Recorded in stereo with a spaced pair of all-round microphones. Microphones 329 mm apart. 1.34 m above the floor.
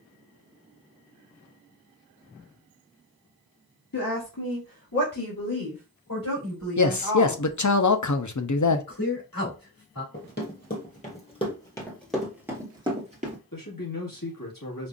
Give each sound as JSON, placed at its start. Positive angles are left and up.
{"t": 3.9, "sound": "a woman speaking", "side_deg": 70, "distance_m": 1.0}
{"t": 6.8, "sound": "a man speaking", "side_deg": 55, "distance_m": 0.6}
{"t": 8.7, "sound": "a man speaking", "side_deg": 75, "distance_m": 2.5}
{"t": 10.1, "sound": "running footsteps", "side_deg": 30, "distance_m": 2.0}
{"t": 13.5, "sound": "a man speaking", "side_deg": 65, "distance_m": 1.7}